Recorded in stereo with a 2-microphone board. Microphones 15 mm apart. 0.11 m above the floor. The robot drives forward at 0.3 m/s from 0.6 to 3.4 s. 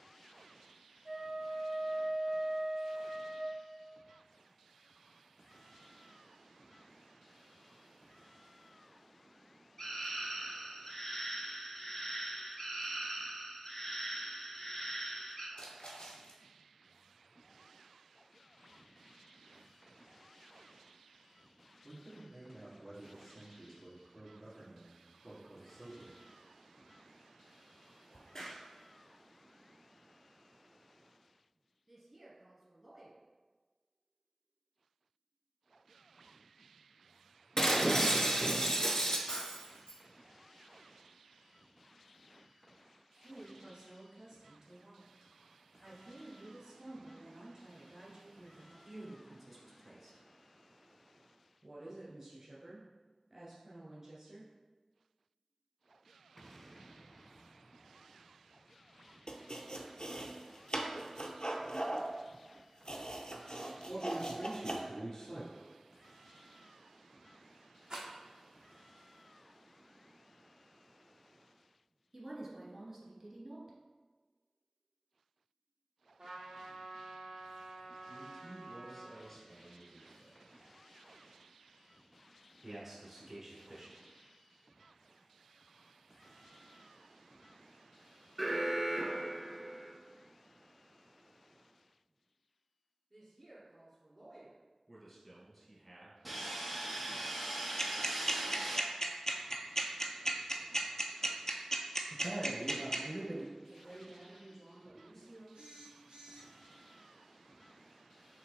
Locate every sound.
1.1 s a flute: 20° right (ahead or behind), 1.2 m
9.8 s a scream: 25° left (ahead or behind), 1.2 m
15.6 s a splash: 75° left (ahead or behind), 1.2 m
21.8 s a man speaking: 5° right (ahead or behind), 2.0 m
28.1 s a crack: 35° left (ahead or behind), 1.4 m
31.9 s a woman speaking: 10° right (ahead or behind), 1.1 m
37.6 s breaking glass: 35° left (ahead or behind), 0.7 m
39.3 s breaking glass: 70° left (ahead or behind), 1.5 m
43.2 s a woman speaking: 35° right (ahead or behind), 1.5 m
48.9 s a man speaking: 10° right (ahead or behind), 1.1 m
51.6 s a woman speaking: 30° right (ahead or behind), 1.2 m
56.4 s an explosion: 10° left (ahead or behind), 0.8 m
59.3 s chopping: 60° left (ahead or behind), 0.5 m
63.9 s a man speaking: 30° left (ahead or behind), 1.7 m
67.9 s a rattle: 50° right (ahead or behind), 1.2 m
72.1 s a woman speaking: 25° right (ahead or behind), 1.3 m
76.2 s a trumpet: 50° right (ahead or behind), 1.0 m
78.1 s a man speaking: 15° left (ahead or behind), 1.1 m
82.6 s a man speaking: 20° right (ahead or behind), 1.2 m
88.4 s an alarm: 5° left (ahead or behind), 1.0 m
93.1 s a woman speaking: 5° left (ahead or behind), 1.9 m
94.9 s a man speaking: 10° left (ahead or behind), 1.2 m
96.2 s sawing: centre (ahead or behind), 1.9 m
97.8 s ticking: 30° left (ahead or behind), 0.5 m
102.1 s a man speaking: 20° left (ahead or behind), 1.1 m
103.5 s a woman speaking: 20° left (ahead or behind), 1.9 m
105.5 s a phone buzzing: 65° right (ahead or behind), 1.1 m